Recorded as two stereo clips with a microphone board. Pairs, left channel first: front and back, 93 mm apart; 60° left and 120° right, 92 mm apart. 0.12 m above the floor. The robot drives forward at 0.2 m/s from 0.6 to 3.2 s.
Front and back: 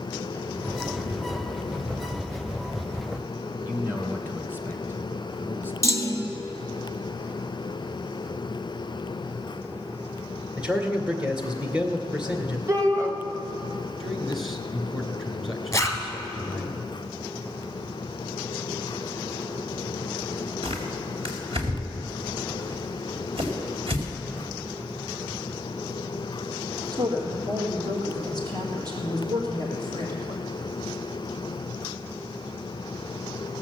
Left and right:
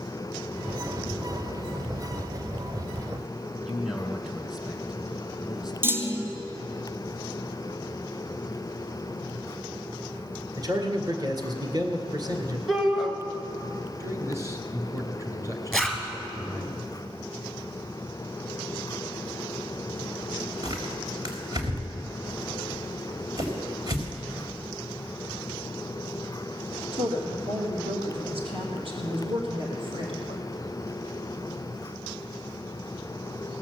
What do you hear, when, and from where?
3.6 s a man speaking: 160° left, 1.4 m
5.8 s a clunk: 55° right, 1.4 m
10.6 s a man speaking: 105° right, 1.9 m
12.7 s a shout: 150° left, 1.5 m
14.0 s a man speaking: 90° right, 1.8 m
15.7 s a zipper: 30° right, 1.7 m
20.6 s tearing paper: 160° right, 4 m
26.9 s a woman speaking: 140° right, 4 m